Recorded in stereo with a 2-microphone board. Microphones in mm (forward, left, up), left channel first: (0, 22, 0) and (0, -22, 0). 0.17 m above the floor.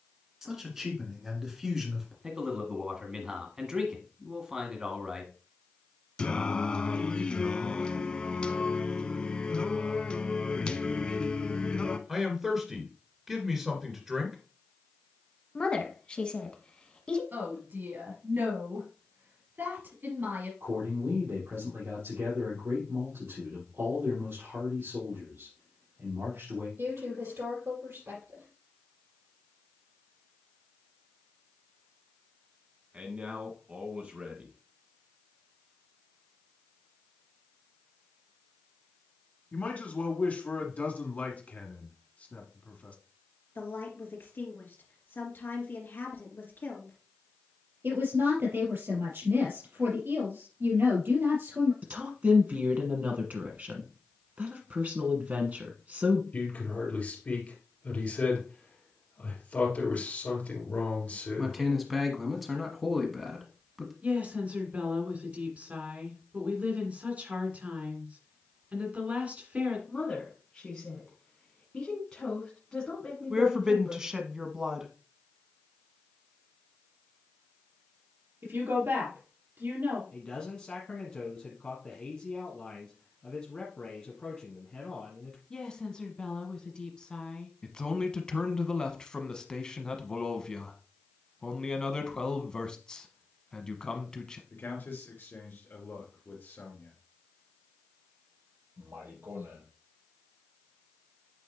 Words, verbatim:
Such a cheapening and diffusion of... Take a little of the water, Minha, and drink it. You will find it all right. I am thirsty. Give me something to drink. Mother, she said, eat... Oh dear, no. That in my... Accordingly, they presently got together a great multitude of all their most hardy soldiers, and marched away... Due to historical perspective. And now all was ready. You might as well wish for a dozen light cannon, snapped the professor. The light was extinguished. Sometimes the inhabitant was killed. It was not that they were so much missed, for the eels, you know, do not swim. The talk then veered in another direction, that of personal adventure. So Jude could hardly speak, but he said, I thought there was something wrong, Sid. Montana's bag limits are not wholly bad, but... Yes, answered Bella with a deep sigh, but we live in such hard times. And at the last fair... Mother, she said, eating toast does not make me... We are forbidden to shed your blood. If you go back, do you know? A dozen Sacramentos had caught the hazy outlines of its rep rays approaching them head-on in it. Yes, answered Bella with a deep sigh. It's only to turn to the left from the station at Volovia. Only another twelve versts, and you come to... Ch the Countess exchanged a look with Sonia. Mariconen.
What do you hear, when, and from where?
0.4 s a man speaking: 10° right (ahead or behind), 2.5 m
2.2 s a man speaking: 15° right (ahead or behind), 1.6 m
6.2 s singing: 25° left (ahead or behind), 0.6 m
12.1 s a man speaking: 10° right (ahead or behind), 1.6 m
15.6 s a woman speaking: 25° left (ahead or behind), 1.2 m
17.3 s a woman speaking: 50° right (ahead or behind), 3 m
20.6 s a man speaking: 70° right (ahead or behind), 4.5 m
26.8 s a woman speaking: 75° right (ahead or behind), 5.5 m
32.9 s a man speaking: 30° right (ahead or behind), 1.6 m
39.5 s a man speaking: 35° left (ahead or behind), 1.7 m
43.5 s a woman speaking: 55° left (ahead or behind), 2.5 m
47.8 s a woman speaking: 60° right (ahead or behind), 4.5 m
51.8 s a woman speaking: 40° right (ahead or behind), 1.4 m
56.3 s a man speaking: 35° left (ahead or behind), 3 m
61.4 s a man speaking: centre (ahead or behind), 1.2 m
64.0 s a woman speaking: 35° right (ahead or behind), 2 m
69.9 s a woman speaking: 20° left (ahead or behind), 1.9 m
73.3 s a woman speaking: 15° right (ahead or behind), 1.1 m
78.4 s a woman speaking: 70° right (ahead or behind), 4 m
80.1 s a man speaking: 25° left (ahead or behind), 1.4 m
85.5 s a woman speaking: 20° left (ahead or behind), 1.1 m
87.6 s a man speaking: 20° left (ahead or behind), 1.0 m
94.5 s a man speaking: 55° left (ahead or behind), 3 m
98.8 s a man speaking: 70° right (ahead or behind), 5 m